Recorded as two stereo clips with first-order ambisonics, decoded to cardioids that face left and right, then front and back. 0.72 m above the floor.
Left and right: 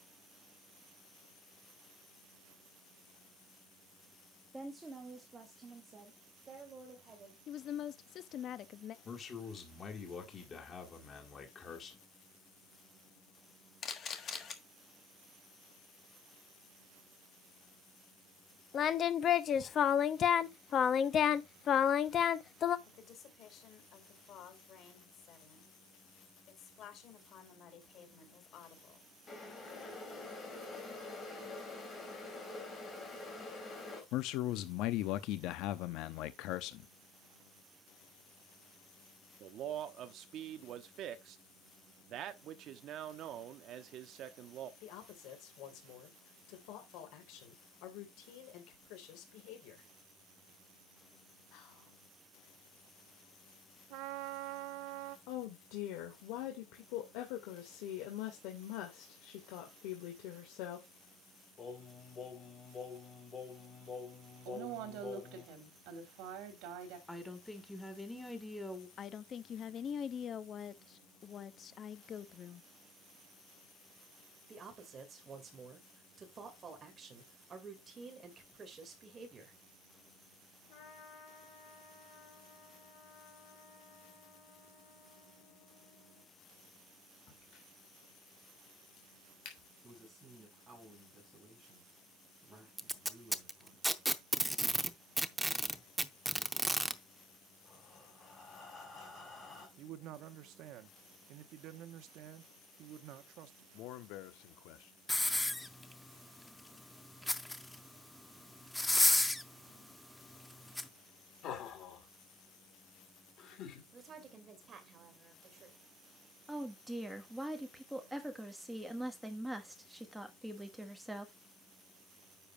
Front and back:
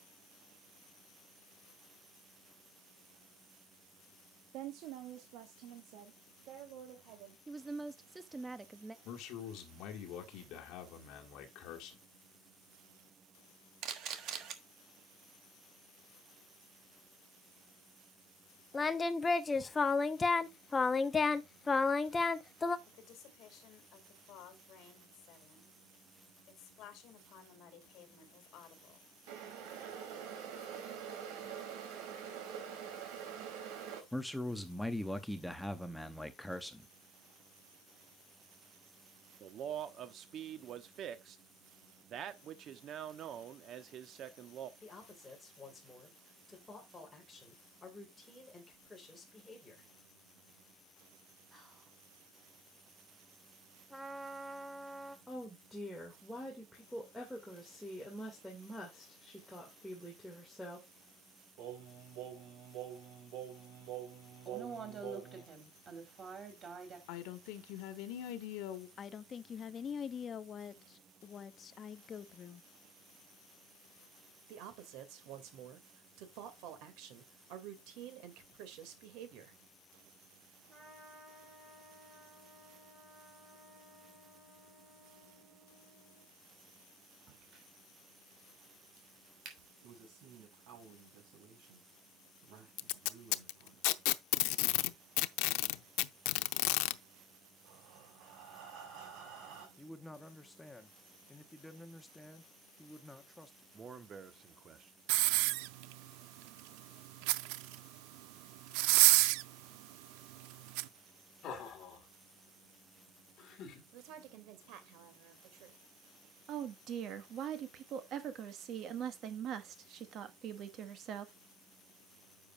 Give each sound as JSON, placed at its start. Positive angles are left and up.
{"t": 4.5, "sound": "a woman speaking", "azimuth_deg": -165, "distance_m": 1.0}
{"t": 7.5, "sound": "a woman speaking", "azimuth_deg": 100, "distance_m": 0.5}
{"t": 9.1, "sound": "a man speaking", "azimuth_deg": 25, "distance_m": 1.9}
{"t": 13.8, "sound": "a camera shutter", "azimuth_deg": 145, "distance_m": 1.3}
{"t": 18.7, "sound": "singing", "azimuth_deg": 55, "distance_m": 0.6}
{"t": 22.9, "sound": "a woman speaking", "azimuth_deg": 40, "distance_m": 3.0}
{"t": 29.3, "sound": "boiling", "azimuth_deg": 165, "distance_m": 3.0}
{"t": 34.1, "sound": "a man speaking", "azimuth_deg": 85, "distance_m": 0.7}
{"t": 39.4, "sound": "a man speaking", "azimuth_deg": -130, "distance_m": 1.1}
{"t": 44.8, "sound": "a man speaking", "azimuth_deg": 75, "distance_m": 3.5}
{"t": 51.5, "sound": "whispering", "azimuth_deg": 100, "distance_m": 5.0}
{"t": 53.9, "sound": "a trumpet", "azimuth_deg": -90, "distance_m": 0.6}
{"t": 55.3, "sound": "a woman speaking", "azimuth_deg": 85, "distance_m": 2.0}
{"t": 61.6, "sound": "singing", "azimuth_deg": 155, "distance_m": 4.5}
{"t": 64.5, "sound": "a woman speaking", "azimuth_deg": -115, "distance_m": 3.5}
{"t": 67.1, "sound": "a woman speaking", "azimuth_deg": 0, "distance_m": 1.7}
{"t": 69.0, "sound": "a woman speaking", "azimuth_deg": 45, "distance_m": 0.6}
{"t": 74.5, "sound": "a man speaking", "azimuth_deg": -155, "distance_m": 2.5}
{"t": 80.7, "sound": "a trumpet", "azimuth_deg": 110, "distance_m": 6.0}
{"t": 87.3, "sound": "a crack", "azimuth_deg": 135, "distance_m": 3.0}
{"t": 89.8, "sound": "a man speaking", "azimuth_deg": -175, "distance_m": 5.5}
{"t": 92.8, "sound": "tape being pulled", "azimuth_deg": -5, "distance_m": 0.6}
{"t": 97.6, "sound": "breathing", "azimuth_deg": 160, "distance_m": 5.0}
{"t": 99.8, "sound": "a man speaking", "azimuth_deg": -80, "distance_m": 1.0}
{"t": 103.7, "sound": "a man speaking", "azimuth_deg": 110, "distance_m": 1.1}
{"t": 105.1, "sound": "a hiss", "azimuth_deg": 175, "distance_m": 0.5}
{"t": 111.4, "sound": "laughter", "azimuth_deg": 45, "distance_m": 2.5}
{"t": 113.9, "sound": "a woman speaking", "azimuth_deg": -150, "distance_m": 2.5}
{"t": 116.5, "sound": "a woman speaking", "azimuth_deg": -170, "distance_m": 1.2}